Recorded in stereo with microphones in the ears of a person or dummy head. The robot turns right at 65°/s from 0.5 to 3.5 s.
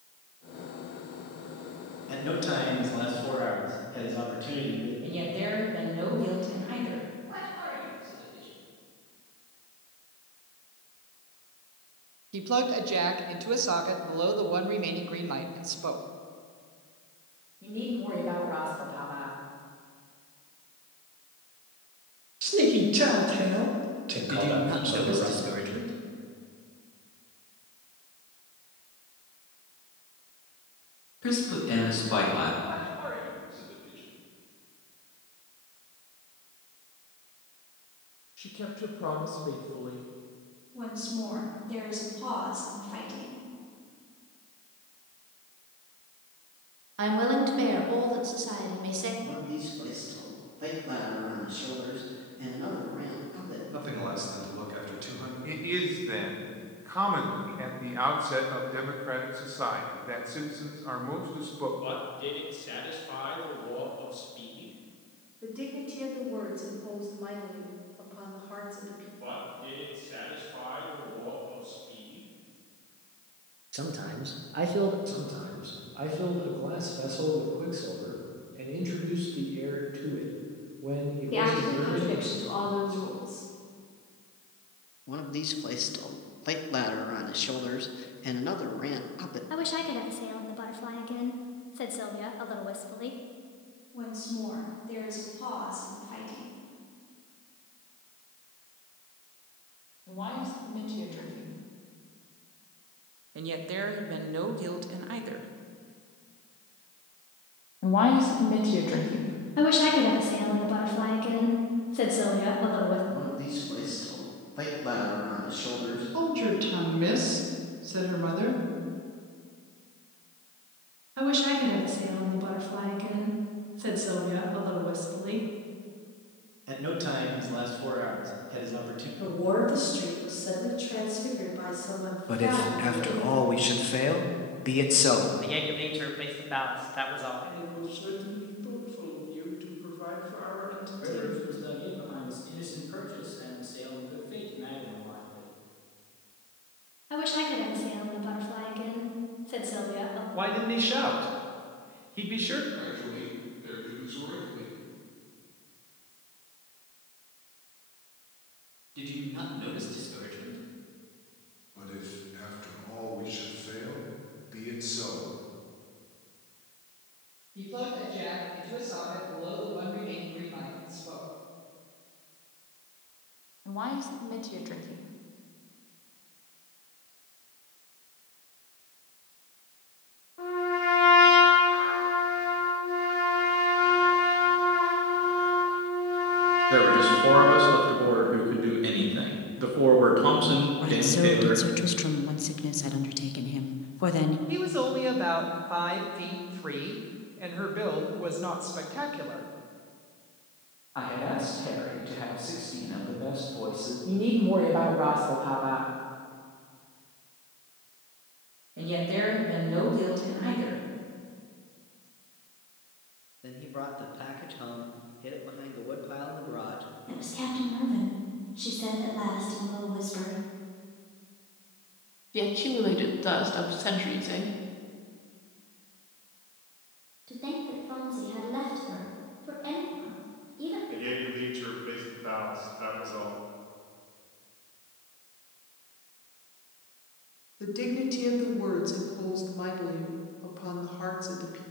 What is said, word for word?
At no time in these last four hours had his opportunity been. And yet there had been no guilt in either. What arguments did they issue? He plugged a jack into a socket below the one remaining green light and spoke. You needn't worry about Roscoe, Papa. Sneaky telltale. Did you not notice discouragement? Chris put down a spyglass. She kept her promise faithfully. Once more, there is a pause in fighting. I am willing to bear all that society may say. One piece crystal, fake ladder around the shoulders, and another round puppet. Nothing less than to look after two hundred. It is, then, commonly at the outset of democratic society that citizens are most bespoke. But did it satisfy the law of speed? The dignity of the words imposed mightily upon the hearts of the people. But did it satisfy the law of speed? Sometimes I filled sometimes I filled a glass vessel with quicksilver and introduced the air to it when it the was active contradiction to all those rules. One of these placed a light ladder around his shoulders, and another ran up it. I wish I could have a sail in the butterfly again, said Sylvia, a little wistfully. Once more, there is a pause in fighting. Why is Minty a turkey? And yet there had been no guilt in either. And why is Minty a turkey? I wish I could have a sail in the butterfly again, said Sylvia, a little wistfully. One of these placed a light ladder around his shoulders. Hold your tongue, miss, said her mother. I wish I could have a sail in the butterfly again, said Sylvia, a little wistfully. At no time in his last four hours had his opportunity. The war of the street was suddenly transfigured by someone. But if, after all, we should fail, be it so. The yank of nature replaced the balance, that was all. It will certainly be thoughtful of you to provide for our entertainment. Was dug in behind this innocent purchase and sail in good faith, Magdalen wisely. I wish I could have a sail in the butterfly again, said Sylvia. Why didn't he shout? He'd be sure. Actually, they're doing so rightly. Did you not notice discouragement? But if, after all, we should fail, be it so. He plugged a jack into a socket below the one remaining green light and spoke. And why is Minty drinking? There were just four of us left aboard who could do anything. The four were Thompson, what James so Taylor. Did Sir Tristram when sickness had undertaken him? For then he was only about five feet three, and her build was not spectacular. I had asked Harry to have sixteen of the best voices. You needn't worry about Roscoe, Papa. And yet there had been no guilt in either. Then he brought the package home, hid it behind the woodpile in the garage. It was Captain Mervyn, she said at last in a low whisper. The accumulated dust of centuries, eh? To think that Fonzie had left her for anyone, even... The yank of nature replaced the balance, that was all. The dignity of the words imposed mightily upon the hearts of the people.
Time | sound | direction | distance
2.1 | a man speaking | 75° left | 1.8 m
5.0 | a woman speaking | 35° right (ahead or behind) | 1.6 m
7.3 | a man speaking | 85° right | 3 m
12.3 | a woman speaking | 85° right | 0.6 m
17.6 | a woman speaking | 10° right (ahead or behind) | 2 m
22.4 | a man speaking | 40° right (ahead or behind) | 1.2 m
24.3 | a man speaking | 50° right (ahead or behind) | 0.8 m
31.2 | a man speaking | 75° left (ahead or behind) | 2.0 m
32.6 | a man speaking | 10° right (ahead or behind) | 1.0 m
38.4 | a woman speaking | 70° left (ahead or behind) | 0.7 m
40.7 | a woman speaking | 10° right (ahead or behind) | 2 m
47.0 | a woman speaking | 65° right (ahead or behind) | 1.1 m
49.2 | a man speaking | 45° right (ahead or behind) | 2.5 m
53.7 | a man speaking | 75° right (ahead or behind) | 1.5 m
55.4 | a man speaking | 15° right (ahead or behind) | 0.8 m
61.8 | a man speaking | 55° left (ahead or behind) | 1.7 m
65.4 | a woman speaking | 5° right (ahead or behind) | 3 m
69.2 | a man speaking | 55° right (ahead or behind) | 3 m
73.7 | a man speaking | 50° right (ahead or behind) | 0.6 m
75.1 | a man speaking | 45° right (ahead or behind) | 1.0 m
81.3 | a woman speaking | 30° left (ahead or behind) | 0.6 m
85.1 | a man speaking | 55° left (ahead or behind) | 0.6 m
89.5 | a woman speaking | 60° left (ahead or behind) | 0.6 m
93.9 | a woman speaking | 40° left (ahead or behind) | 2.5 m
100.1 | a woman speaking | 30° left (ahead or behind) | 2.5 m
103.3 | a woman speaking | 60° right (ahead or behind) | 0.6 m
107.8 | a woman speaking | 40° left (ahead or behind) | 0.6 m
109.6 | a woman speaking | 45° left (ahead or behind) | 0.9 m
113.1 | a man speaking | 15° left (ahead or behind) | 0.8 m
116.1 | a woman speaking | 75° right (ahead or behind) | 1.4 m
121.2 | a woman speaking | 65° right (ahead or behind) | 1.6 m
126.7 | a man speaking | 75° right (ahead or behind) | 1.3 m
129.2 | a woman speaking | 60° left (ahead or behind) | 2.5 m
132.3 | a man speaking | 35° left (ahead or behind) | 0.6 m
135.4 | a man speaking | centre (ahead or behind) | 0.8 m
137.4 | a woman speaking | 55° left (ahead or behind) | 2.5 m
141.0 | a man speaking | 60° left (ahead or behind) | 2.5 m
147.1 | a woman speaking | 40° left (ahead or behind) | 2.0 m
150.3 | a man speaking | 15° right (ahead or behind) | 1.1 m
152.7 | a man speaking | 50° right (ahead or behind) | 3 m
158.9 | a man speaking | 75° right (ahead or behind) | 2 m
161.8 | a man speaking | 20° left (ahead or behind) | 3 m
167.6 | a woman speaking | 35° right (ahead or behind) | 2.0 m
173.7 | a woman speaking | 65° left (ahead or behind) | 0.7 m
180.4 | a trumpet | 45° left (ahead or behind) | 1.3 m
186.7 | a man speaking | 60° right (ahead or behind) | 0.9 m
190.8 | a woman speaking | 65° left (ahead or behind) | 0.6 m
194.5 | a woman speaking | 15° right (ahead or behind) | 0.7 m
200.9 | a man speaking | 20° left (ahead or behind) | 0.9 m
204.1 | a woman speaking | 25° right (ahead or behind) | 0.6 m
208.8 | a woman speaking | 60° right (ahead or behind) | 2 m
213.4 | a man speaking | 50° left (ahead or behind) | 0.8 m
217.1 | a woman speaking | 5° left (ahead or behind) | 1.3 m
222.3 | a woman speaking | 15° left (ahead or behind) | 0.9 m
227.3 | a woman speaking | 20° right (ahead or behind) | 1.1 m
230.9 | a man speaking | 85° right | 2 m
237.6 | a woman speaking | 55° left (ahead or behind) | 1.3 m